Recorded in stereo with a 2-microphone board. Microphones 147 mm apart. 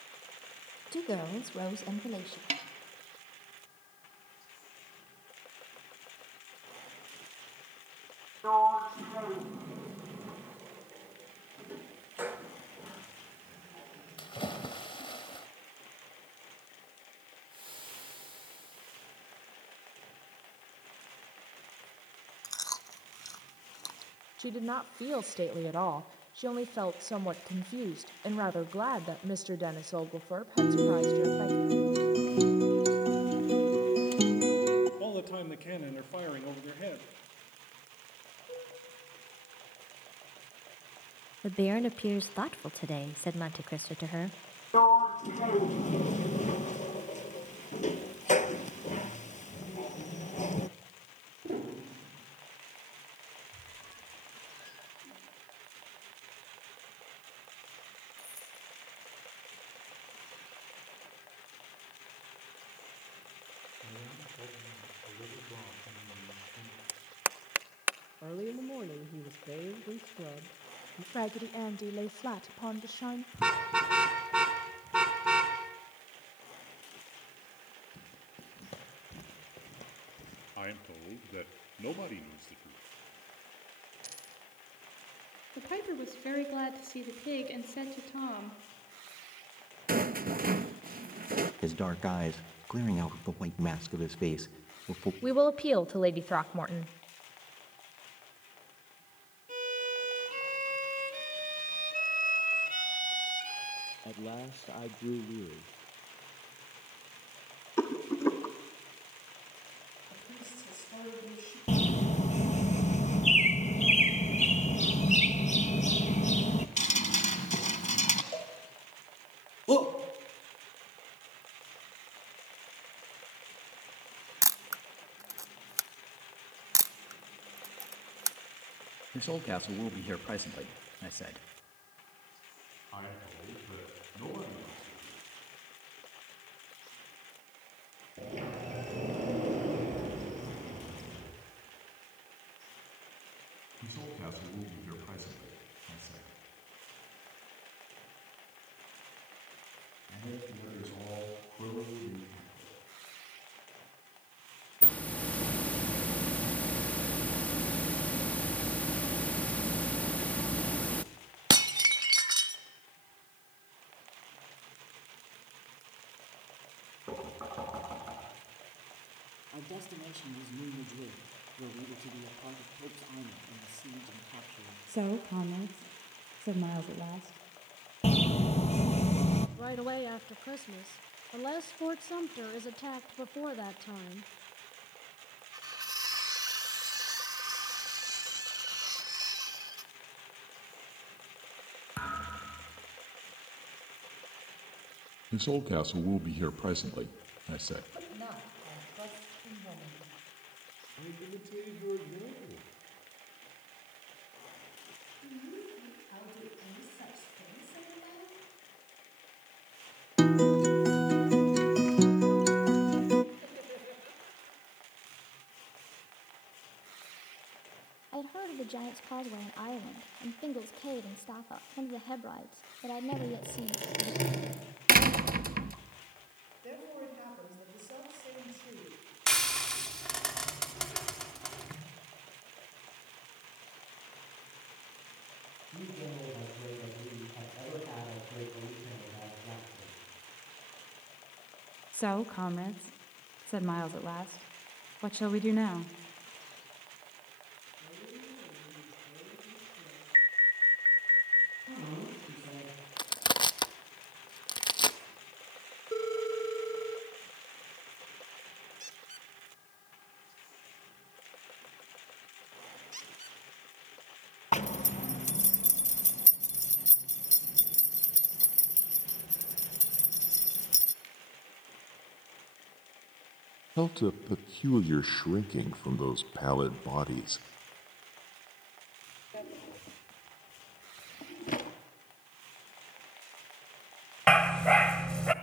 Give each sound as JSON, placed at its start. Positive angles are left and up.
{"t": 0.9, "sound": "a woman speaking", "side_deg": 30, "distance_m": 1.1}
{"t": 2.5, "sound": "a snare drum", "side_deg": -50, "distance_m": 1.9}
{"t": 8.4, "sound": "a sliding door", "side_deg": -15, "distance_m": 1.5}
{"t": 14.2, "sound": "a splash", "side_deg": 35, "distance_m": 1.8}
{"t": 17.5, "sound": "frying", "side_deg": -35, "distance_m": 4.5}
{"t": 22.4, "sound": "chewing", "side_deg": 25, "distance_m": 0.5}
{"t": 24.4, "sound": "a woman speaking", "side_deg": -25, "distance_m": 0.8}
{"t": 30.6, "sound": "a guitar", "side_deg": -40, "distance_m": 2.0}
{"t": 35.0, "sound": "a man speaking", "side_deg": 70, "distance_m": 1.9}
{"t": 38.5, "sound": "a piano", "side_deg": 50, "distance_m": 7.0}
{"t": 41.4, "sound": "a woman speaking", "side_deg": 10, "distance_m": 0.6}
{"t": 44.7, "sound": "a sliding door", "side_deg": 55, "distance_m": 0.5}
{"t": 51.4, "sound": "a piano", "side_deg": -80, "distance_m": 3.0}
{"t": 53.5, "sound": "a squeak", "side_deg": 20, "distance_m": 8.0}
{"t": 58.2, "sound": "keys jangling", "side_deg": 25, "distance_m": 4.5}
{"t": 63.8, "sound": "a man speaking", "side_deg": -5, "distance_m": 4.5}
{"t": 66.9, "sound": "a clap", "side_deg": -15, "distance_m": 0.6}
{"t": 68.2, "sound": "a woman speaking", "side_deg": -10, "distance_m": 1.1}
{"t": 71.1, "sound": "a woman speaking", "side_deg": 25, "distance_m": 1.1}
{"t": 73.3, "sound": "a car horn", "side_deg": -5, "distance_m": 4.0}
{"t": 77.9, "sound": "footsteps", "side_deg": 35, "distance_m": 2.5}
{"t": 80.6, "sound": "a man speaking", "side_deg": 70, "distance_m": 1.4}
{"t": 84.0, "sound": "a dropped coin", "side_deg": -80, "distance_m": 2.5}
{"t": 85.6, "sound": "a woman speaking", "side_deg": 75, "distance_m": 2.0}
{"t": 89.9, "sound": "a rattle", "side_deg": -75, "distance_m": 0.6}
{"t": 91.6, "sound": "a man speaking", "side_deg": 5, "distance_m": 1.1}
{"t": 95.2, "sound": "a woman speaking", "side_deg": 5, "distance_m": 0.8}
{"t": 99.5, "sound": "a violin", "side_deg": -65, "distance_m": 2.0}
{"t": 104.0, "sound": "a man speaking", "side_deg": 45, "distance_m": 0.8}
{"t": 107.8, "sound": "a rattle", "side_deg": 20, "distance_m": 2.0}
{"t": 110.1, "sound": "a woman speaking", "side_deg": 60, "distance_m": 7.0}
{"t": 111.7, "sound": "a bird", "side_deg": 50, "distance_m": 1.1}
{"t": 116.8, "sound": "dripping", "side_deg": 55, "distance_m": 1.9}
{"t": 118.3, "sound": "a cowbell", "side_deg": 40, "distance_m": 3.5}
{"t": 119.7, "sound": "a shout", "side_deg": 45, "distance_m": 2.0}
{"t": 124.4, "sound": "a camera shutter", "side_deg": -20, "distance_m": 0.5}
{"t": 129.1, "sound": "a man speaking", "side_deg": 10, "distance_m": 1.6}
{"t": 132.9, "sound": "a man speaking", "side_deg": 35, "distance_m": 10.0}
{"t": 138.2, "sound": "a sliding door", "side_deg": -55, "distance_m": 7.0}
{"t": 143.8, "sound": "a man speaking", "side_deg": -15, "distance_m": 7.0}
{"t": 150.1, "sound": "a man speaking", "side_deg": 50, "distance_m": 8.0}
{"t": 154.8, "sound": "a hiss", "side_deg": 10, "distance_m": 0.9}
{"t": 161.5, "sound": "dishes clattering", "side_deg": -30, "distance_m": 1.0}
{"t": 167.1, "sound": "knocking", "side_deg": -15, "distance_m": 10.0}
{"t": 169.5, "sound": "a man speaking", "side_deg": -55, "distance_m": 2.0}
{"t": 174.9, "sound": "a woman speaking", "side_deg": -55, "distance_m": 1.4}
{"t": 178.0, "sound": "a bird", "side_deg": 45, "distance_m": 0.8}
{"t": 179.6, "sound": "a woman speaking", "side_deg": 30, "distance_m": 0.7}
{"t": 185.5, "sound": "cutlery clinking", "side_deg": -25, "distance_m": 0.8}
{"t": 192.0, "sound": "a thud", "side_deg": 10, "distance_m": 2.5}
{"t": 195.3, "sound": "a man speaking", "side_deg": -35, "distance_m": 1.0}
{"t": 197.9, "sound": "a woman speaking", "side_deg": -35, "distance_m": 6.0}
{"t": 201.0, "sound": "a man speaking", "side_deg": 70, "distance_m": 2.5}
{"t": 205.2, "sound": "a woman speaking", "side_deg": 70, "distance_m": 8.0}
{"t": 210.2, "sound": "a guitar", "side_deg": 0, "distance_m": 0.7}
{"t": 213.3, "sound": "laughter", "side_deg": -85, "distance_m": 3.5}
{"t": 218.1, "sound": "a woman speaking", "side_deg": 30, "distance_m": 1.1}
{"t": 223.1, "sound": "dripping", "side_deg": 65, "distance_m": 4.5}
{"t": 224.9, "sound": "a door slam", "side_deg": -80, "distance_m": 0.9}
{"t": 226.6, "sound": "a woman speaking", "side_deg": -65, "distance_m": 5.0}
{"t": 229.3, "sound": "frying", "side_deg": 5, "distance_m": 3.5}
{"t": 235.7, "sound": "a man speaking", "side_deg": 10, "distance_m": 9.5}
{"t": 241.9, "sound": "a woman speaking", "side_deg": 10, "distance_m": 1.2}
{"t": 247.8, "sound": "a woman speaking", "side_deg": -55, "distance_m": 9.5}
{"t": 250.1, "sound": "an alarm", "side_deg": -35, "distance_m": 1.5}
{"t": 251.6, "sound": "a woman speaking", "side_deg": -60, "distance_m": 10.0}
{"t": 253.0, "sound": "crushing", "side_deg": 30, "distance_m": 0.6}
{"t": 255.9, "sound": "a phone ringing", "side_deg": 25, "distance_m": 3.0}
{"t": 258.8, "sound": "a squeak", "side_deg": -60, "distance_m": 0.9}
{"t": 264.5, "sound": "a zipper", "side_deg": 55, "distance_m": 0.8}
{"t": 271.0, "sound": "a finger snap", "side_deg": 50, "distance_m": 3.0}
{"t": 273.8, "sound": "a man speaking", "side_deg": 35, "distance_m": 0.8}
{"t": 279.3, "sound": "a drawer", "side_deg": 65, "distance_m": 0.9}
{"t": 284.3, "sound": "a dog barking", "side_deg": 5, "distance_m": 1.3}